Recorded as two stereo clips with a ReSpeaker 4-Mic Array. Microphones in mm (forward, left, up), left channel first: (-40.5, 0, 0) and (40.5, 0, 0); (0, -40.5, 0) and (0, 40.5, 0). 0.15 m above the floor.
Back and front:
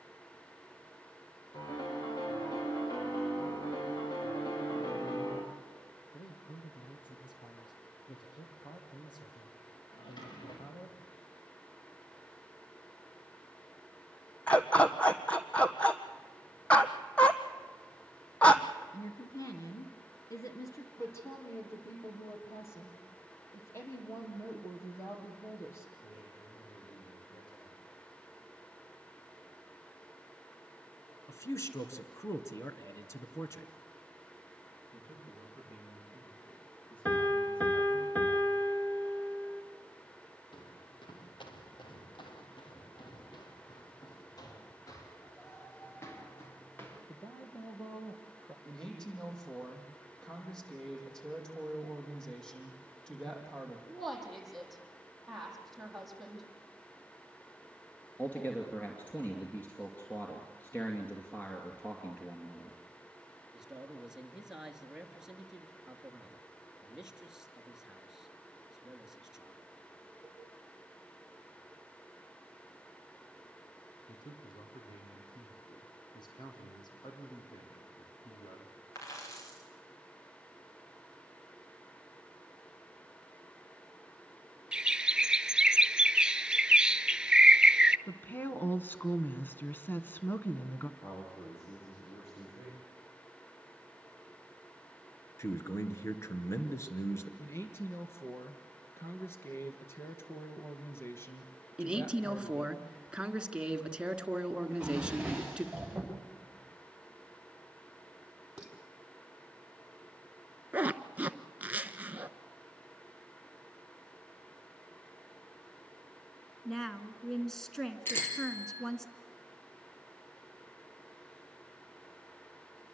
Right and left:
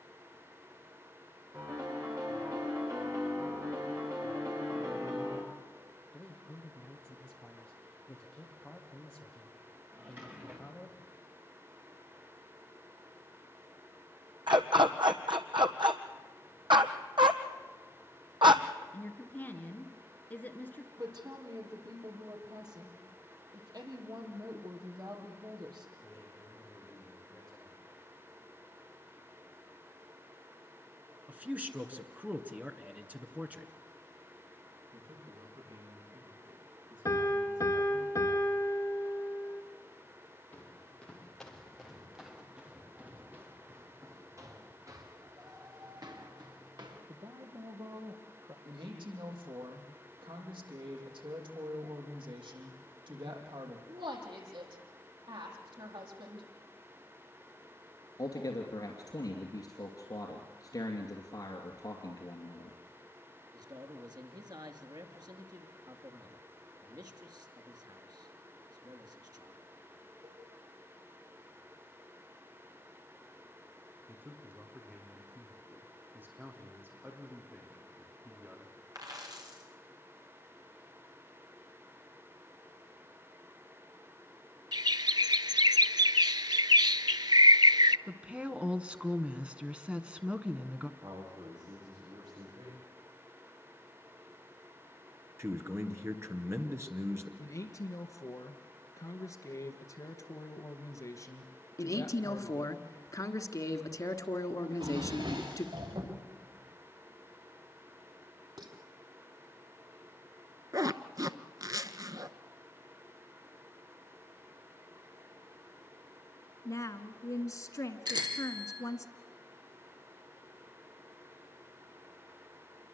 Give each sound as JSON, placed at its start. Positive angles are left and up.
{"t": 1.5, "sound": "a piano", "azimuth_deg": 145, "distance_m": 8.0}
{"t": 6.1, "sound": "a man speaking", "azimuth_deg": -170, "distance_m": 4.0}
{"t": 9.9, "sound": "a drawer", "azimuth_deg": 155, "distance_m": 5.5}
{"t": 14.5, "sound": "a dog barking", "azimuth_deg": 105, "distance_m": 1.6}
{"t": 18.9, "sound": "a woman speaking", "azimuth_deg": -155, "distance_m": 1.8}
{"t": 21.0, "sound": "a woman speaking", "azimuth_deg": 125, "distance_m": 4.5}
{"t": 26.0, "sound": "a man speaking", "azimuth_deg": -175, "distance_m": 7.5}
{"t": 31.3, "sound": "a man speaking", "azimuth_deg": 155, "distance_m": 2.0}
{"t": 34.9, "sound": "a man speaking", "azimuth_deg": 105, "distance_m": 8.5}
{"t": 37.0, "sound": "a piano", "azimuth_deg": -115, "distance_m": 2.5}
{"t": 40.5, "sound": "footsteps", "azimuth_deg": -165, "distance_m": 5.0}
{"t": 47.1, "sound": "a man speaking", "azimuth_deg": 110, "distance_m": 3.0}
{"t": 48.6, "sound": "a man speaking", "azimuth_deg": 100, "distance_m": 5.5}
{"t": 53.9, "sound": "a woman speaking", "azimuth_deg": 90, "distance_m": 7.0}
{"t": 58.2, "sound": "a man speaking", "azimuth_deg": -115, "distance_m": 2.5}
{"t": 63.5, "sound": "a man speaking", "azimuth_deg": 80, "distance_m": 2.5}
{"t": 70.2, "sound": "a cowbell", "azimuth_deg": 85, "distance_m": 9.0}
{"t": 74.1, "sound": "a man speaking", "azimuth_deg": 155, "distance_m": 6.0}
{"t": 79.0, "sound": "a dropped coin", "azimuth_deg": 130, "distance_m": 6.5}
{"t": 84.7, "sound": "a bird", "azimuth_deg": 80, "distance_m": 0.5}
{"t": 88.1, "sound": "a woman speaking", "azimuth_deg": 150, "distance_m": 1.3}
{"t": 91.0, "sound": "a man speaking", "azimuth_deg": 125, "distance_m": 8.5}
{"t": 95.4, "sound": "a man speaking", "azimuth_deg": 135, "distance_m": 2.5}
{"t": 97.4, "sound": "a man speaking", "azimuth_deg": -130, "distance_m": 1.9}
{"t": 101.8, "sound": "a man speaking", "azimuth_deg": -70, "distance_m": 1.4}
{"t": 104.7, "sound": "a drawer", "azimuth_deg": 80, "distance_m": 9.0}
{"t": 108.6, "sound": "dishes clattering", "azimuth_deg": 75, "distance_m": 4.0}
{"t": 110.7, "sound": "a zipper", "azimuth_deg": 65, "distance_m": 0.8}
{"t": 116.7, "sound": "a woman speaking", "azimuth_deg": -100, "distance_m": 1.7}
{"t": 118.0, "sound": "a bicycle bell", "azimuth_deg": 120, "distance_m": 3.5}